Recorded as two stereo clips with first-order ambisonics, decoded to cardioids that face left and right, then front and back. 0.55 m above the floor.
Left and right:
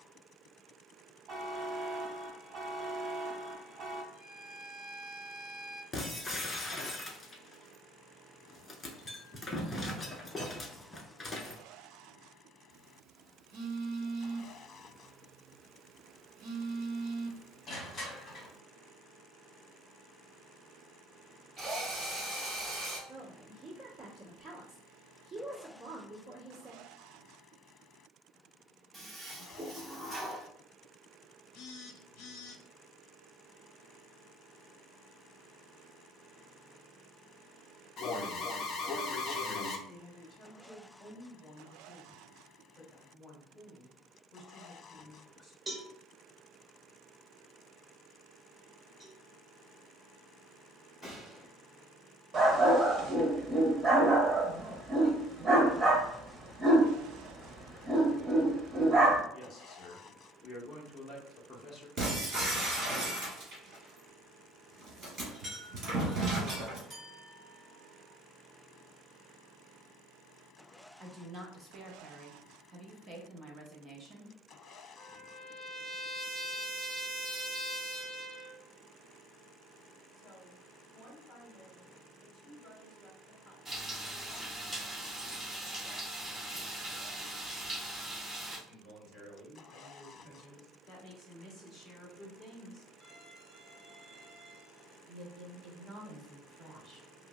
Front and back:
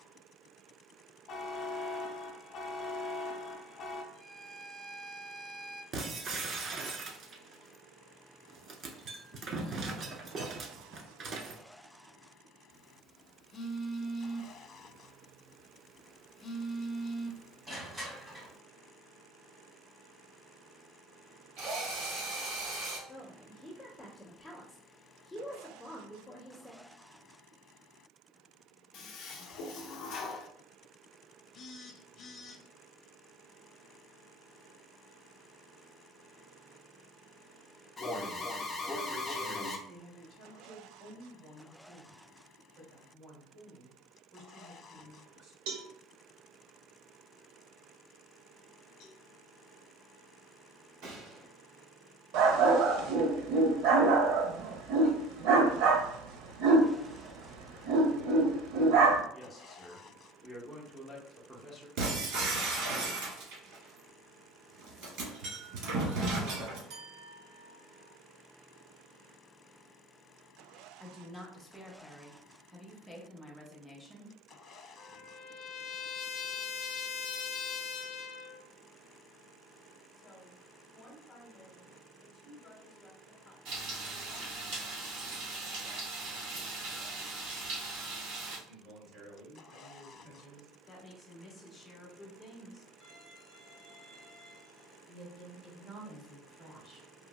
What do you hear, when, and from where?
1.3 s a buzzer: 40° right, 1.1 m
4.1 s a violin: 155° right, 1.3 m
5.9 s breaking glass: 150° left, 0.5 m
12.7 s a phone buzzing: 60° right, 0.8 m
17.7 s crushing: 115° left, 1.2 m
21.6 s a drill: 160° right, 1.9 m
23.1 s a woman speaking: 85° right, 1.1 m
28.9 s a toilet flushing: 10° right, 0.6 m
31.5 s a phone buzzing: 60° left, 0.6 m
38.0 s an alarm: 60° left, 0.5 m
39.9 s a woman speaking: 175° left, 2.0 m
45.7 s a cowbell: 170° right, 0.6 m
49.0 s a cowbell: 5° left, 0.8 m
51.0 s a gunshot: straight behind, 1.9 m
52.3 s a dog barking: 160° right, 0.6 m
59.3 s a man speaking: 80° left, 0.7 m
62.0 s breaking glass: 155° right, 1.9 m
66.9 s a clink: straight behind, 1.4 m
71.0 s a woman speaking: 90° right, 0.6 m
75.0 s a trumpet: 5° right, 0.8 m
80.2 s a woman speaking: 40° left, 1.2 m
83.7 s frying: 170° right, 1.5 m
88.7 s a man speaking: 155° right, 1.9 m
90.9 s a woman speaking: 30° left, 0.9 m
93.0 s a violin: 165° left, 0.8 m
95.1 s a woman speaking: 155° right, 2.0 m